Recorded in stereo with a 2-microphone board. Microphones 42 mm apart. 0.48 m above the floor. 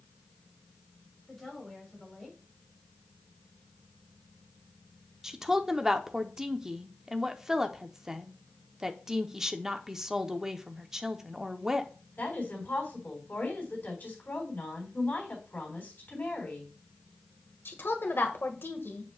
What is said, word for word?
The Delaware to the lake? She told them about poor Dinky, and what Philip had said, that Dinky should not be sold away from her children, or whipped. That is impossible, for it is the Duchess Grognon whom I have promised to marry. She told them about poor Dinky,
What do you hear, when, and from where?
1.3 s a woman speaking: 5° left (ahead or behind), 5 m
5.2 s a woman speaking: 10° right (ahead or behind), 0.7 m
12.2 s a woman speaking: 45° left (ahead or behind), 3.5 m
17.6 s a woman speaking: 65° left (ahead or behind), 1.6 m